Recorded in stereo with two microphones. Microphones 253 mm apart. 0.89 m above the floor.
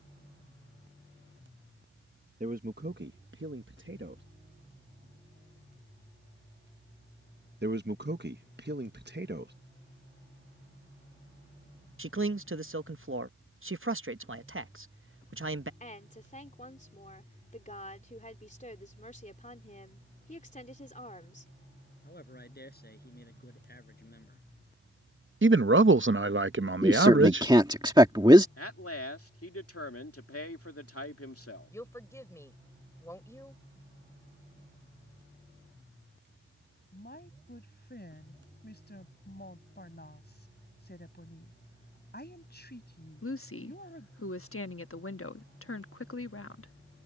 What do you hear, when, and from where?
2.4 s a man speaking: 30° right (ahead or behind); by 4.2 s 50° right (ahead or behind)
7.6 s a man speaking: 45° right (ahead or behind)
12.0 s a man speaking: 60° right (ahead or behind)
15.8 s a woman speaking: 30° left (ahead or behind)
22.0 s a man speaking: 40° left (ahead or behind)
25.4 s a man speaking: 55° right (ahead or behind)
26.8 s a man speaking: 20° right (ahead or behind)
28.6 s a man speaking: 70° left (ahead or behind)
31.7 s a woman speaking: 10° left (ahead or behind)
36.9 s a woman speaking: 45° left (ahead or behind)
43.2 s a woman speaking: 65° left (ahead or behind)